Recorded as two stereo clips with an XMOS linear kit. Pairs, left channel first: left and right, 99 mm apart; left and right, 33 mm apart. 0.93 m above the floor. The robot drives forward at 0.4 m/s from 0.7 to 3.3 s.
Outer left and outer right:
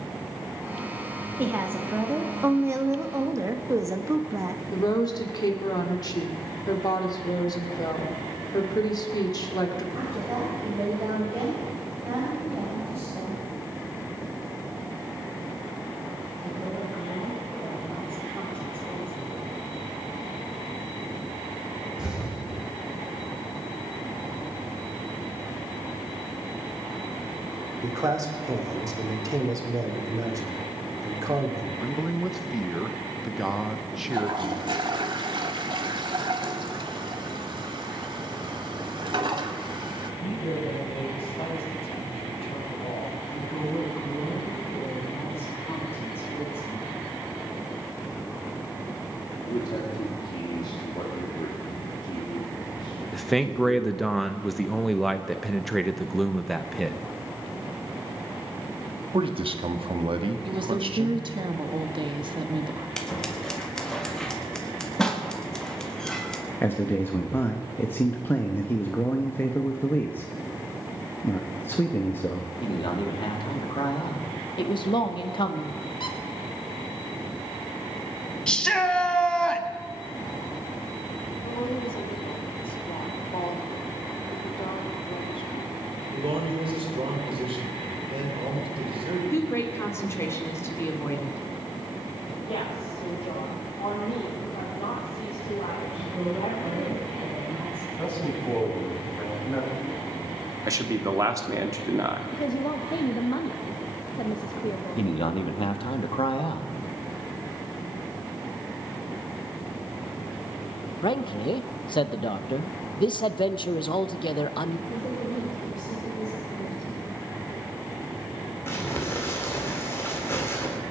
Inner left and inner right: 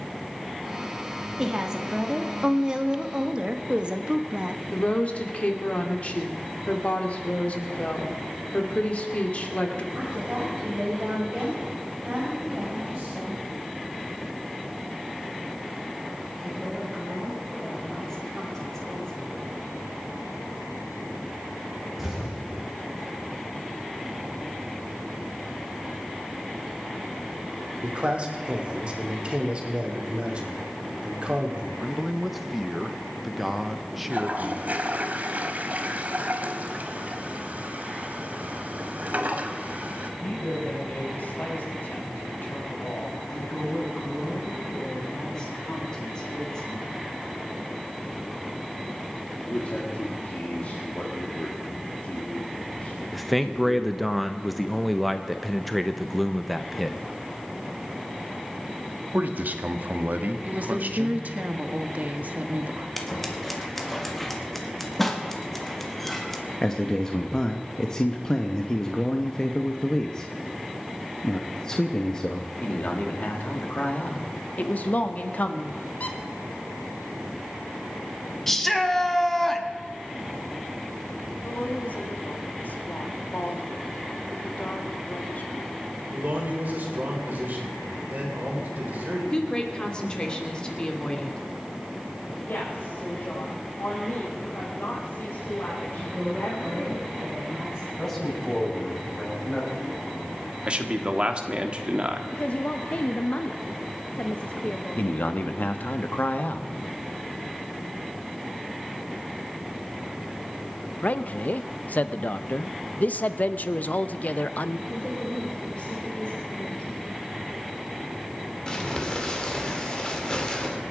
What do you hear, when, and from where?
1.4 s a woman speaking: 20° right (ahead or behind), 1.8 m; by 4.6 s 30° right (ahead or behind), 1.2 m
4.7 s a woman speaking: 45° left (ahead or behind), 2 m
9.9 s a woman speaking: 25° right (ahead or behind), 4.5 m
16.4 s a woman speaking: 15° left (ahead or behind), 7 m
22.0 s an explosion: 10° right (ahead or behind), 3.5 m
27.8 s a man speaking: 35° right (ahead or behind), 2.5 m
31.8 s a man speaking: 5° right (ahead or behind), 0.8 m
34.1 s a toilet flushing: 55° right (ahead or behind), 1.3 m
40.2 s a man speaking: 70° left (ahead or behind), 5 m
43.3 s a woman speaking: 25° left (ahead or behind), 6.5 m
49.4 s a man speaking: 45° left (ahead or behind), 2 m
53.1 s a man speaking: centre (ahead or behind), 0.6 m
59.1 s a man speaking: 65° right (ahead or behind), 1.2 m
60.5 s a woman speaking: 55° right (ahead or behind), 1.4 m
63.0 s scissors: 5° left (ahead or behind), 1.6 m
66.6 s a man speaking: 20° left (ahead or behind), 0.8 m
72.6 s a man speaking: 55° left (ahead or behind), 2.5 m
74.6 s a woman speaking: 55° left (ahead or behind), 1.3 m
76.0 s a squeak: 55° left (ahead or behind), 1.4 m
78.5 s a shout: 10° left (ahead or behind), 1.3 m
81.4 s a woman speaking: 60° left (ahead or behind), 1.7 m
86.1 s a man speaking: 65° right (ahead or behind), 4 m
89.3 s a woman speaking: 25° left (ahead or behind), 2.5 m
92.5 s a woman speaking: 80° left, 4.5 m
95.9 s a woman speaking: 20° right (ahead or behind), 9.5 m
98.0 s a man speaking: 15° left (ahead or behind), 6.5 m
100.7 s a man speaking: 35° right (ahead or behind), 1.5 m
102.3 s a woman speaking: 45° left (ahead or behind), 1.0 m
105.0 s a man speaking: 65° left (ahead or behind), 1.2 m
111.0 s a man speaking: 55° left (ahead or behind), 0.6 m
114.9 s a woman speaking: 35° left (ahead or behind), 3.5 m
118.7 s crumpling: 25° left (ahead or behind), 2 m